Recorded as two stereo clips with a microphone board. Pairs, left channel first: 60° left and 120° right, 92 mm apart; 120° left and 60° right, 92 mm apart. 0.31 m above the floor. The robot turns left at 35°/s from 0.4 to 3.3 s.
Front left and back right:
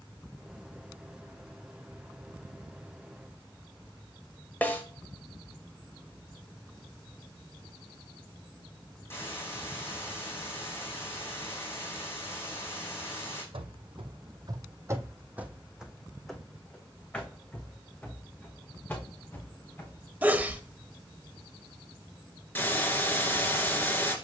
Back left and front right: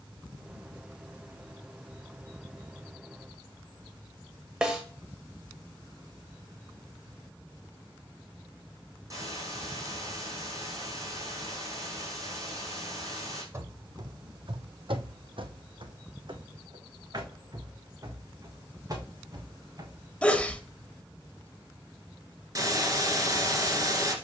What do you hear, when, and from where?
4.6 s a snare drum: 15° left, 1.3 m
9.1 s a hiss: 5° right, 3 m
13.5 s running footsteps: 115° right, 0.9 m; by 20.0 s 5° right, 3 m
20.2 s a sneeze: straight behind, 1.0 m
22.6 s a hiss: 10° right, 2 m